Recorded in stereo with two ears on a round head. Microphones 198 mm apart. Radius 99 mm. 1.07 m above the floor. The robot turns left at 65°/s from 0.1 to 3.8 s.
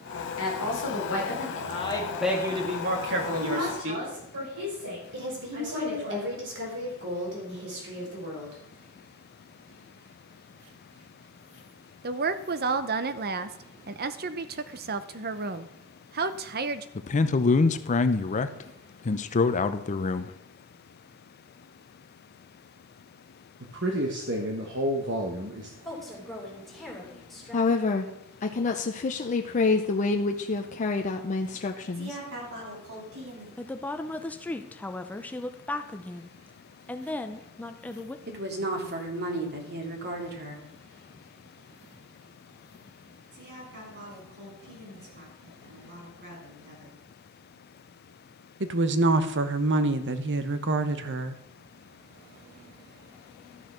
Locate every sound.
0.4 s a woman speaking: 110° left, 4 m; by 1.6 s 30° left, 4 m
1.7 s a man speaking: 35° left, 2 m; by 4.1 s 105° right, 2 m
3.4 s a woman speaking: 50° right (ahead or behind), 7.5 m; by 6.1 s 75° right (ahead or behind), 7.5 m
5.1 s a woman speaking: 55° right (ahead or behind), 4 m
12.0 s a woman speaking: 45° right (ahead or behind), 0.7 m
16.9 s a man speaking: 35° left (ahead or behind), 0.7 m
23.6 s a man speaking: 55° right (ahead or behind), 1.3 m
25.9 s a woman speaking: centre (ahead or behind), 3 m
27.5 s a woman speaking: 35° left (ahead or behind), 0.6 m
31.9 s a woman speaking: 70° right (ahead or behind), 8 m
33.6 s a woman speaking: 5° left (ahead or behind), 0.7 m
38.3 s a woman speaking: 50° right (ahead or behind), 2.5 m
43.3 s a woman speaking: 55° right (ahead or behind), 5.5 m
48.6 s a woman speaking: 55° right (ahead or behind), 0.9 m